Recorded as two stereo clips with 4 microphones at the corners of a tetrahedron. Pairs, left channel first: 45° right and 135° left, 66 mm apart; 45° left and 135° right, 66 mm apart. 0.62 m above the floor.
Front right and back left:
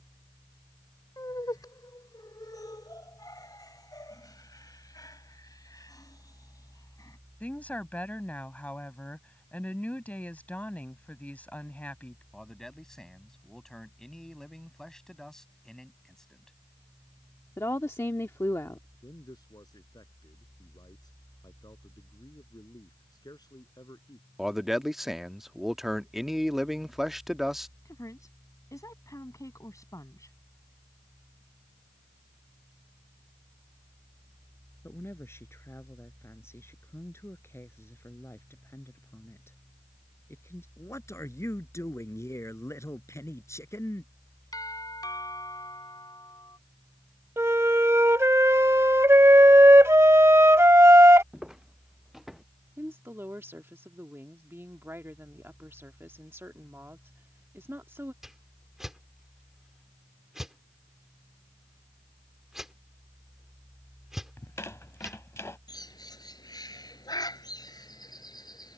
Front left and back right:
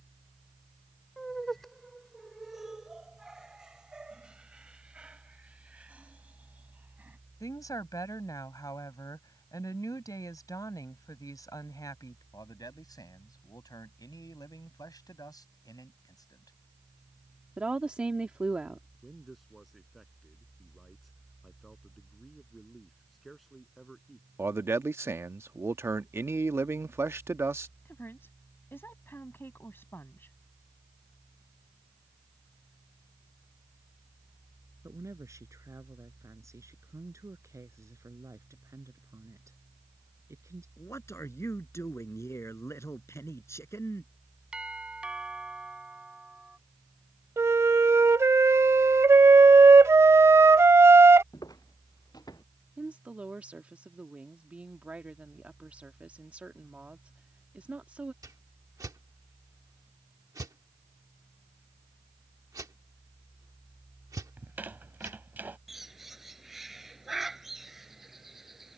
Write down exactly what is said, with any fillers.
Things are better now, however, and a new day is dawning for these unhappy people. While the deadly sands will turn any living flesh to dust in an instant. But all the same they flew out. When this was effected, he writes, I felt a degree of relief scarcely ever equal. While the deadly sands will turn any living flesh to dust. Difference? Is that pound cake or sponge? But whenever she traveled, I fancy, she clung to her case as if her life depended upon it. It can... What are you doing here, little penny chicken? Hence the lower surface of the wings, being brighter than the upper surface in certain moths, is not so...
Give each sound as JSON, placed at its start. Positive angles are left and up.
{"t": 1.2, "sound": "laughter", "azimuth_deg": -35}
{"t": 7.4, "sound": "a woman speaking", "azimuth_deg": 20}
{"t": 12.3, "sound": "a man speaking", "azimuth_deg": 35}
{"t": 17.6, "sound": "a woman speaking", "azimuth_deg": -65}
{"t": 19.0, "sound": "a man speaking", "azimuth_deg": -45}
{"t": 24.4, "sound": "a man speaking", "azimuth_deg": -145}
{"t": 27.9, "sound": "a woman speaking", "azimuth_deg": -10}
{"t": 34.8, "sound": "a woman speaking", "azimuth_deg": -95}
{"t": 40.8, "sound": "a man speaking", "azimuth_deg": 0}
{"t": 44.5, "sound": "a doorbell", "azimuth_deg": -60}
{"t": 47.4, "sound": "a flute", "azimuth_deg": 180}
{"t": 51.3, "sound": "footsteps", "azimuth_deg": 55}
{"t": 52.8, "sound": "a woman speaking", "azimuth_deg": 165}
{"t": 58.2, "sound": "a whoosh", "azimuth_deg": -140}
{"t": 64.4, "sound": "a squeak", "azimuth_deg": -80}
{"t": 65.7, "sound": "a bird", "azimuth_deg": -50}